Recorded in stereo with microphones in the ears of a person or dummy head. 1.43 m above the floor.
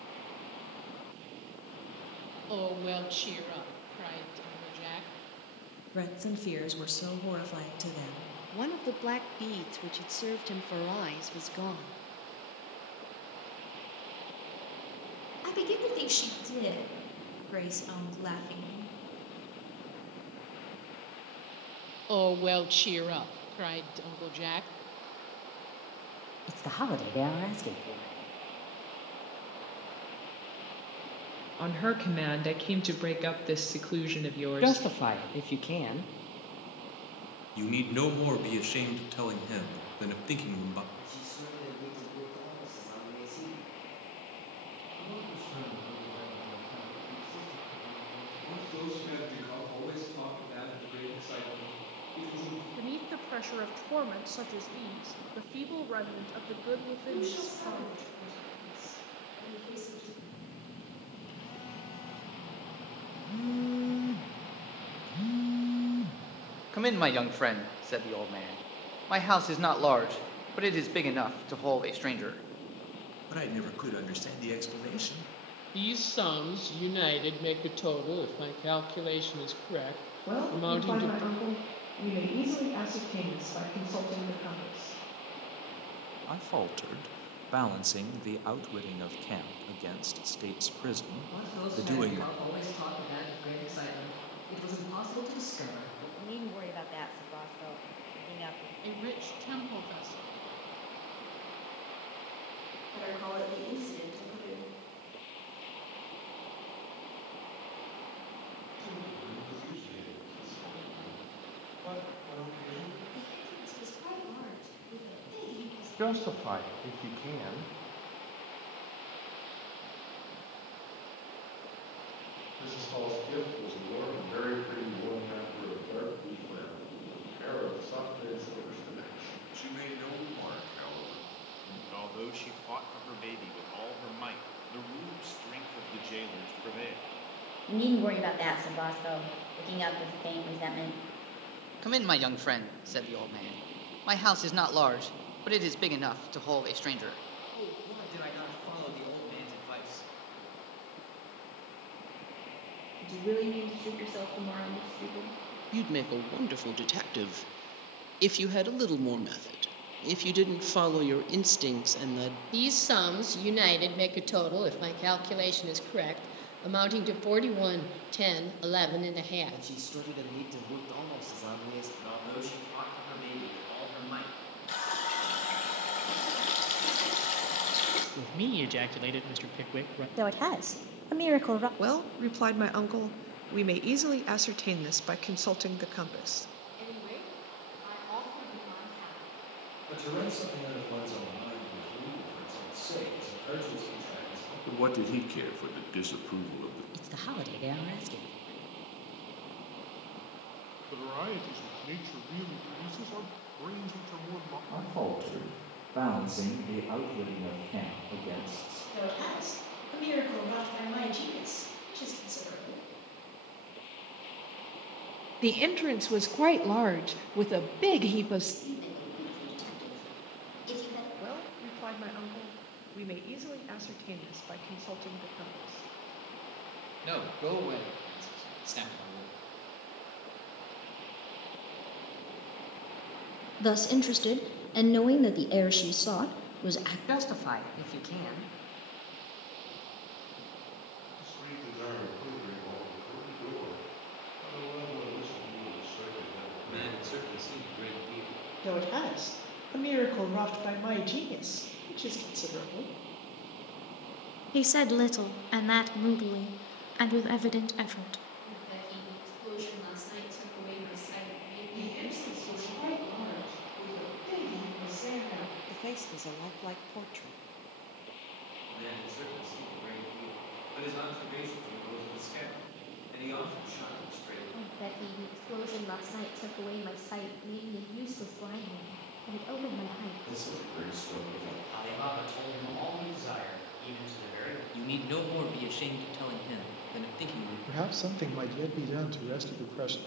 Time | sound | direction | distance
2.5 | a woman speaking | 45° right (ahead or behind) | 1.5 m
5.9 | a woman speaking | 70° left (ahead or behind) | 1.3 m
8.5 | a woman speaking | 40° left (ahead or behind) | 0.7 m
15.4 | a woman speaking | 75° left (ahead or behind) | 1.5 m
22.1 | a woman speaking | 45° right (ahead or behind) | 0.5 m
26.5 | a woman speaking | 20° left (ahead or behind) | 0.8 m
31.6 | a woman speaking | 5° right (ahead or behind) | 0.8 m
34.6 | a man speaking | 35° left (ahead or behind) | 0.8 m
37.5 | a man speaking | 70° left (ahead or behind) | 1.4 m
40.9 | a man speaking | 80° left | 3 m
45.0 | a man speaking | 65° left (ahead or behind) | 5 m
48.4 | a man speaking | 60° left (ahead or behind) | 3 m
52.8 | a woman speaking | 45° right (ahead or behind) | 0.5 m
57.1 | a woman speaking | 60° left (ahead or behind) | 4.5 m
60.2 | a phone buzzing | 25° left (ahead or behind) | 0.5 m
66.7 | a man speaking | 5° left (ahead or behind) | 0.7 m
73.3 | a man speaking | 75° left (ahead or behind) | 1.1 m
75.7 | a woman speaking | 25° left (ahead or behind) | 1.1 m
80.3 | a woman speaking | 25° left (ahead or behind) | 1.8 m
86.3 | a man speaking | 85° right | 0.7 m
91.3 | a man speaking | 85° left | 2 m
96.2 | a woman speaking | 10° left (ahead or behind) | 1.4 m
98.8 | a woman speaking | 60° right (ahead or behind) | 1.3 m
102.9 | a woman speaking | centre (ahead or behind) | 6 m
108.8 | a man speaking | centre (ahead or behind) | 5 m
113.1 | a woman speaking | 85° left | 7.5 m
116.0 | a man speaking | 5° right (ahead or behind) | 1.5 m
122.6 | a man speaking | 65° left (ahead or behind) | 6 m
129.5 | a man speaking | 85° left | 3.5 m
131.9 | a man speaking | 5° right (ahead or behind) | 1.8 m
137.7 | a woman speaking | 5° left (ahead or behind) | 2.5 m
141.8 | a man speaking | 70° right (ahead or behind) | 0.6 m
147.5 | a man speaking | 70° left (ahead or behind) | 1.9 m
153.0 | a woman speaking | centre (ahead or behind) | 2 m
155.7 | a woman speaking | 50° right (ahead or behind) | 0.6 m
162.5 | a woman speaking | 50° right (ahead or behind) | 1.0 m
169.5 | a man speaking | 75° right (ahead or behind) | 1.0 m
172.0 | a man speaking | 75° left (ahead or behind) | 3 m
174.7 | a running tap | 35° left (ahead or behind) | 0.7 m
178.2 | a man speaking | 60° right (ahead or behind) | 0.7 m
180.2 | a woman speaking | 5° right (ahead or behind) | 0.5 m
181.8 | a woman speaking | 70° right (ahead or behind) | 0.6 m
186.8 | a woman speaking | 30° right (ahead or behind) | 2.5 m
189.9 | a man speaking | 45° left (ahead or behind) | 4 m
194.7 | a man speaking | 80° left | 1.2 m
196.9 | a woman speaking | 60° right (ahead or behind) | 1.3 m
200.9 | a man speaking | 25° right (ahead or behind) | 1.3 m
204.7 | a man speaking | 20° right (ahead or behind) | 1.9 m
208.9 | a woman speaking | 60° left (ahead or behind) | 7.5 m
215.4 | a woman speaking | 10° right (ahead or behind) | 0.6 m
218.6 | a woman speaking | 60° left (ahead or behind) | 3 m
221.2 | a woman speaking | 20° right (ahead or behind) | 1.4 m
227.0 | a man speaking | 45° right (ahead or behind) | 2 m
233.6 | a woman speaking | 20° left (ahead or behind) | 0.7 m
237.1 | a man speaking | 75° left (ahead or behind) | 1.3 m
241.1 | a man speaking | 35° left (ahead or behind) | 5.5 m
246.6 | a man speaking | 55° right (ahead or behind) | 3 m
248.6 | a woman speaking | 15° left (ahead or behind) | 2.5 m
254.5 | a woman speaking | 60° left (ahead or behind) | 0.6 m
258.4 | a woman speaking | 60° left (ahead or behind) | 6.5 m
261.7 | a woman speaking | 50° left (ahead or behind) | 6 m
265.7 | a woman speaking | 35° left (ahead or behind) | 0.9 m
268.7 | a man speaking | 70° left (ahead or behind) | 9 m
274.5 | a woman speaking | 25° left (ahead or behind) | 1.1 m
280.2 | a man speaking | 35° left (ahead or behind) | 5 m
281.7 | a man speaking | 45° left (ahead or behind) | 4 m
284.7 | a man speaking | 65° left (ahead or behind) | 1.8 m
287.7 | a man speaking | 30° right (ahead or behind) | 1.2 m